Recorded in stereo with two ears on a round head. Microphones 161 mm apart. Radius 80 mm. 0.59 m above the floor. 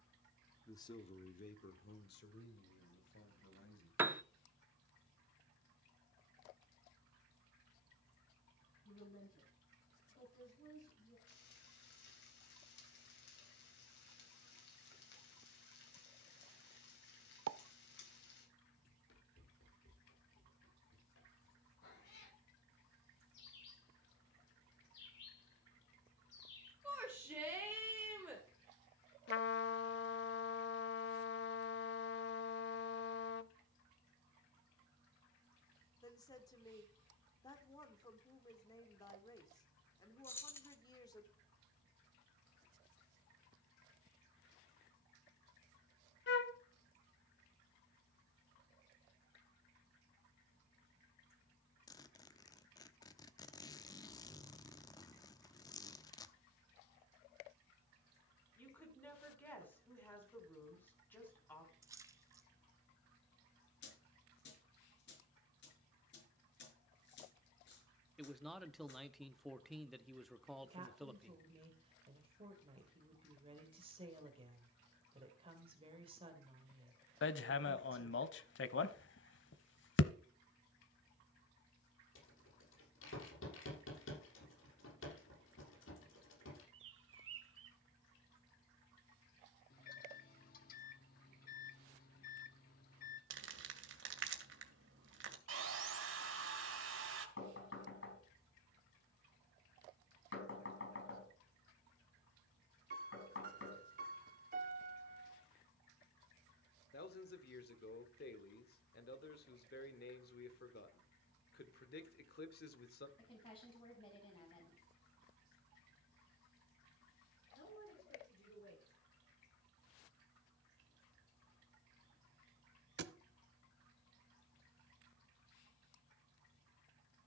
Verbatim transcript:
The silvery vapor hung serenely on the far horizon. He relented, but there was one. For shame! Then said to me, that one from whom is named thy race, and who a hundred years ago. You could never guess who has the rooms just off. It was not until nineteen fourteen that he was recalled from the Philippines. The captain told me in a fortnight he would be ready to sail again, but it comes very sudden on me. Sledgehammer on mulch, take one. Thousands of years ago, Thales, and others whose very names we have forgotten, could predict eclipses with sun- The confessions were admitted in evidence. No one expected you to wait.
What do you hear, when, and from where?
0.7 s a man speaking: 15° left (ahead or behind), 0.8 m; by 3.9 s 75° left (ahead or behind), 3 m
4.0 s a piano: 10° right (ahead or behind), 0.6 m
8.8 s a woman speaking: 45° left (ahead or behind), 5.5 m
11.3 s frying: 70° left (ahead or behind), 4 m
17.5 s a pop: 80° right, 0.6 m
18.9 s running footsteps: 75° left (ahead or behind), 4 m; by 21.6 s 85° left, 8 m
21.8 s a cat meowing: 60° left (ahead or behind), 9.5 m
23.3 s a bird: 65° left (ahead or behind), 6.5 m
26.8 s a shout: 10° right (ahead or behind), 2.5 m
29.3 s a trumpet: 65° left (ahead or behind), 0.6 m
36.0 s a woman speaking: 20° left (ahead or behind), 1.8 m
40.2 s keys jangling: 15° left (ahead or behind), 1.2 m
46.3 s a flute: 65° left (ahead or behind), 0.8 m
51.9 s a zipper: 20° left (ahead or behind), 0.8 m
58.6 s a woman speaking: 10° left (ahead or behind), 4 m
61.8 s a splash: 20° right (ahead or behind), 1.4 m
63.8 s a dropped coin: 70° left (ahead or behind), 5 m
68.2 s a man speaking: centre (ahead or behind), 0.7 m
70.6 s a woman speaking: 30° right (ahead or behind), 2.0 m
77.2 s hammering: 70° left (ahead or behind), 0.8 m
82.2 s a rattle: 85° left, 6.5 m
86.7 s a bird: 75° right (ahead or behind), 1.1 m
89.7 s a microwave: 55° left (ahead or behind), 1.4 m
93.3 s crumpling: 75° right (ahead or behind), 2 m
95.5 s sawing: 80° right, 2.5 m
97.4 s knocking: 75° left (ahead or behind), 4.5 m
102.9 s a piano: 50° right (ahead or behind), 1.4 m
106.9 s a man speaking: 60° left (ahead or behind), 1.4 m
113.2 s a woman speaking: 30° left (ahead or behind), 4 m
117.5 s a man speaking: 75° left (ahead or behind), 9.5 m
123.0 s a thud: 65° right (ahead or behind), 0.7 m